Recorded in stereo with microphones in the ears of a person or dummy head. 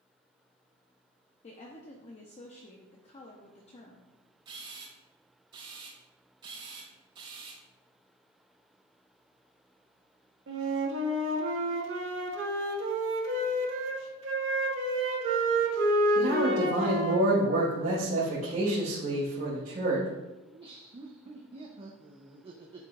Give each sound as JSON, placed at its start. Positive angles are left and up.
{"t": 1.4, "sound": "a woman speaking", "side_deg": 40, "distance_m": 0.8}
{"t": 4.5, "sound": "a camera shutter", "side_deg": -25, "distance_m": 1.2}
{"t": 10.5, "sound": "a flute", "side_deg": -85, "distance_m": 1.5}
{"t": 16.1, "sound": "a man speaking", "side_deg": -40, "distance_m": 2.5}
{"t": 20.4, "sound": "laughter", "side_deg": -30, "distance_m": 0.6}